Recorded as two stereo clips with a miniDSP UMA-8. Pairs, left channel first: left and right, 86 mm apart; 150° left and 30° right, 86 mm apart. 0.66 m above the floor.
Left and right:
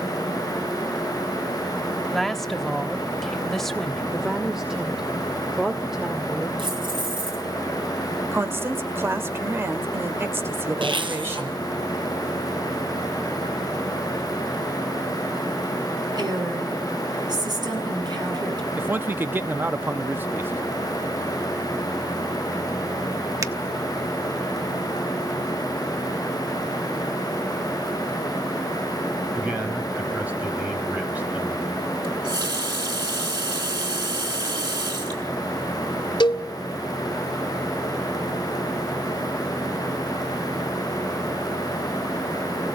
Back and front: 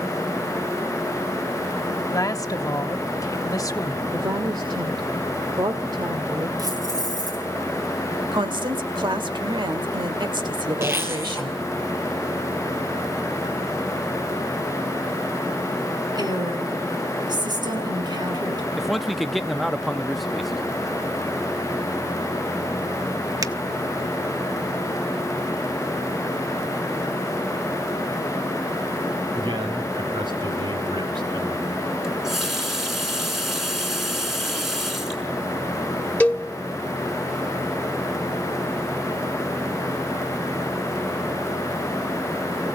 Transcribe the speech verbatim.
Last of all came this one. Designers bought the tablet. Constance clasped her hands in an ecstasy of adoration. Your system encountered. If once we could get them out upon the roof spaces.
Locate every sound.
2.1 s a woman speaking: 175° left, 1.5 m
4.1 s a woman speaking: 5° right, 2 m
6.6 s keys jangling: 75° right, 8 m
8.3 s a woman speaking: 30° right, 1.9 m
10.8 s a zipper: 90° right, 4 m
16.1 s a woman speaking: 60° right, 8 m
18.8 s a man speaking: 120° right, 0.7 m
23.4 s a finger snap: 55° right, 1.1 m
29.3 s a man speaking: 20° right, 5 m
32.0 s a running tap: 115° right, 5 m
36.2 s a cowbell: 80° left, 2.0 m